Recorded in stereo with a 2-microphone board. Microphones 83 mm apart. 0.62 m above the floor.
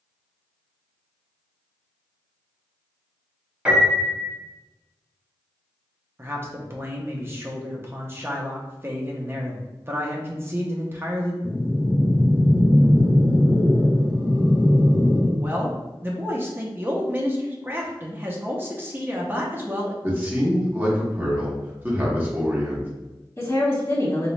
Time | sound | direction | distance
3.6 | a piano | 15° right (ahead or behind) | 1.8 m
6.2 | a man speaking | 30° right (ahead or behind) | 0.7 m
11.4 | breathing | 15° left (ahead or behind) | 1.1 m
15.4 | a man speaking | 25° right (ahead or behind) | 0.6 m
20.0 | a man speaking | 25° right (ahead or behind) | 0.9 m
23.4 | a woman speaking | 30° left (ahead or behind) | 1.3 m